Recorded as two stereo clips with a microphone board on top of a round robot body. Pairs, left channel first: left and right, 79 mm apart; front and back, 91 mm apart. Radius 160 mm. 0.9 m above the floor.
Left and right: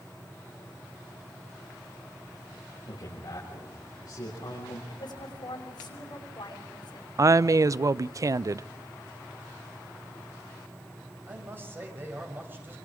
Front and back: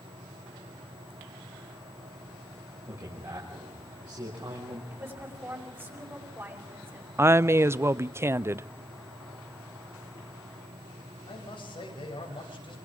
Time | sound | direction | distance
2.9 | a man speaking | 135° left | 6 m
4.9 | a woman speaking | 120° left | 5.5 m
7.2 | a woman speaking | 125° right | 0.6 m
11.3 | a man speaking | 25° right | 6.5 m